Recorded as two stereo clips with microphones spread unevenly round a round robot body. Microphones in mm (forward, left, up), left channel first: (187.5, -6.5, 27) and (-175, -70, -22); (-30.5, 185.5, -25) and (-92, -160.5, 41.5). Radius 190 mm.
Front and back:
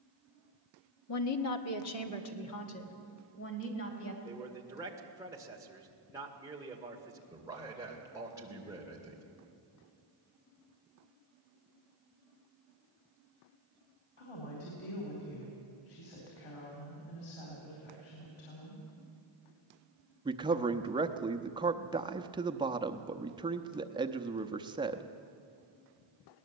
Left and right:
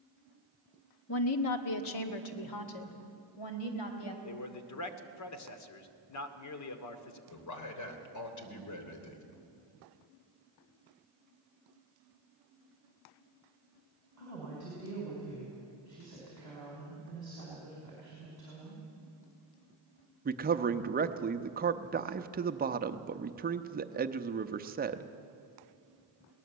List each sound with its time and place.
1.1 s a woman speaking: 50° left, 1.0 m; by 4.2 s 70° left, 3.5 m
4.2 s a man speaking: 110° left, 1.7 m
7.3 s a man speaking: 110° left, 3 m
14.2 s a woman speaking: straight ahead, 4.5 m
20.2 s a man speaking: 150° right, 0.7 m